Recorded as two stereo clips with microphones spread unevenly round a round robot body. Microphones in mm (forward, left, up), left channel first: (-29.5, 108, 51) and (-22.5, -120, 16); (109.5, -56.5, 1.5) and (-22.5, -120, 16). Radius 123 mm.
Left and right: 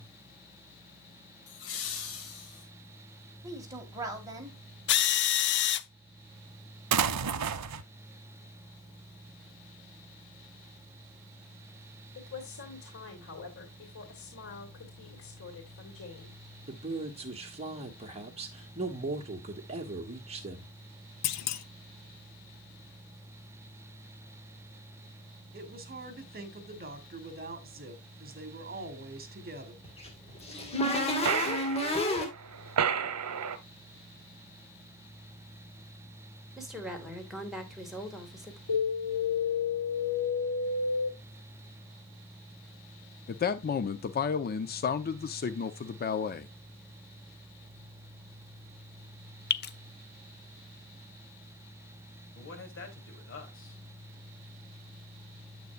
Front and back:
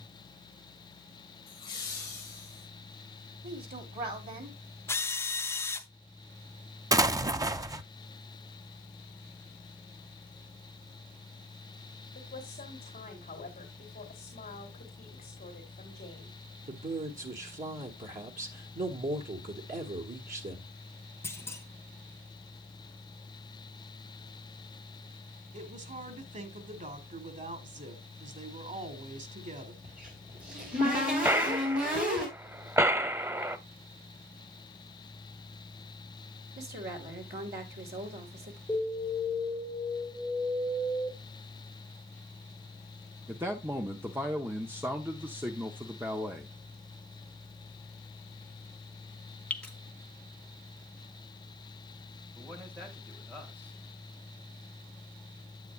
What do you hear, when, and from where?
1.5 s laughter: 55° left, 1.2 m; by 2.6 s 110° left, 2 m
3.4 s a woman speaking: 160° right, 3 m
4.9 s a drill: 85° left, 0.6 m
6.9 s an explosion: 95° right, 0.6 m
12.2 s a woman speaking: 60° left, 2.5 m
16.7 s a man speaking: 135° right, 1.4 m
21.2 s a clunk: 105° left, 0.8 m
25.5 s a woman speaking: 125° right, 2 m
29.8 s a cupboard door: 160° left, 3 m
31.2 s a gunshot: 80° right, 0.9 m
36.5 s a woman speaking: 175° right, 2.5 m
38.7 s an alarm: 115° left, 6.5 m
43.3 s a man speaking: 125° left, 0.7 m
49.5 s dripping: 95° left, 0.7 m
52.4 s a man speaking: 130° left, 3 m